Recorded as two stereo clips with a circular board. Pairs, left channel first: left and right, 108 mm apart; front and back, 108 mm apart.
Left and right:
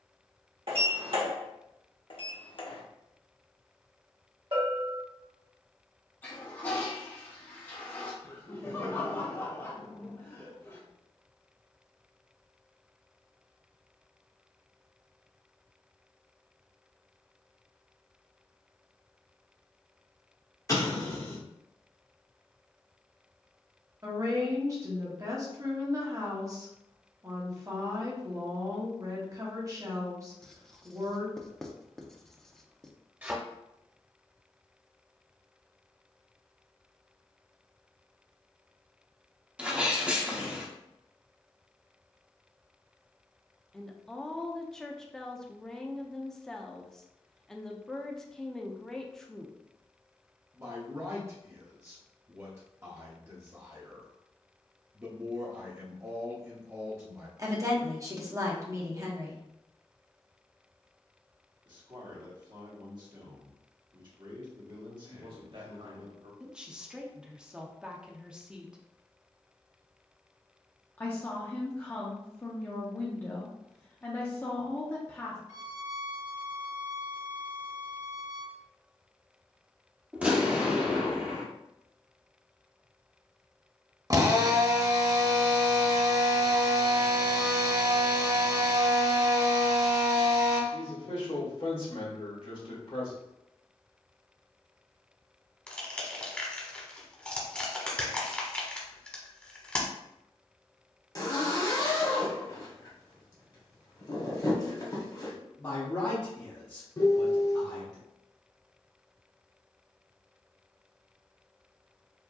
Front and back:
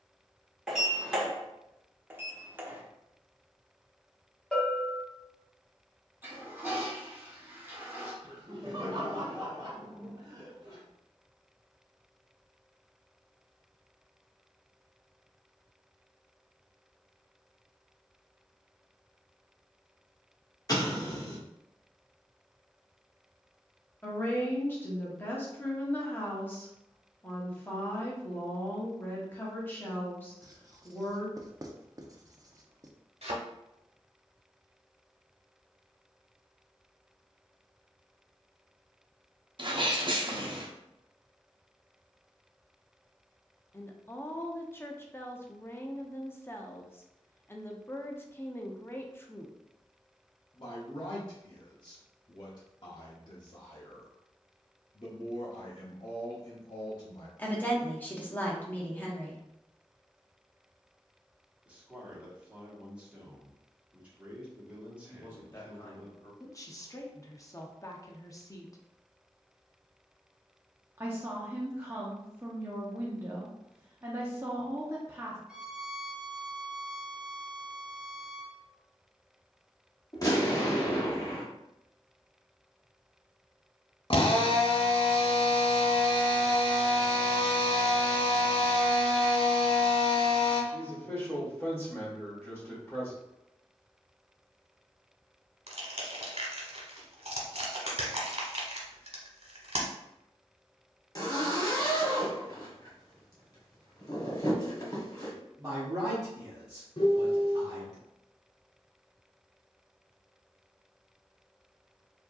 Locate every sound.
0.7 s a sliding door: 95° right, 1.8 m
2.1 s a sliding door: 110° left, 0.7 m
4.5 s a bell: 80° right, 1.6 m
6.2 s a toilet flushing: 135° left, 1.1 m
8.2 s laughter: 145° left, 1.9 m
20.7 s an explosion: 45° left, 1.3 m
24.0 s a woman speaking: 55° right, 1.2 m
30.4 s writing: 170° left, 0.5 m
33.2 s a thud: 165° right, 1.0 m
39.6 s a sneeze: 165° right, 0.9 m
43.7 s a woman speaking: 15° left, 0.5 m
50.5 s a man speaking: 35° right, 0.8 m
57.4 s a woman speaking: 60° right, 0.9 m
61.6 s a man speaking: 105° right, 1.7 m
65.1 s a man speaking: 65° right, 2 m
66.4 s a woman speaking: 15° right, 0.7 m
71.0 s a woman speaking: 135° left, 0.7 m
75.5 s a violin: 105° right, 0.9 m
80.1 s an explosion: 20° right, 1.2 m
84.1 s a drill: 35° right, 0.8 m
90.7 s a man speaking: 65° left, 1.7 m
95.7 s crushing: 170° left, 1.1 m
101.2 s a zipper: 45° left, 1.6 m
105.6 s a man speaking: 135° left, 1.2 m
107.0 s a piano: 40° left, 1.1 m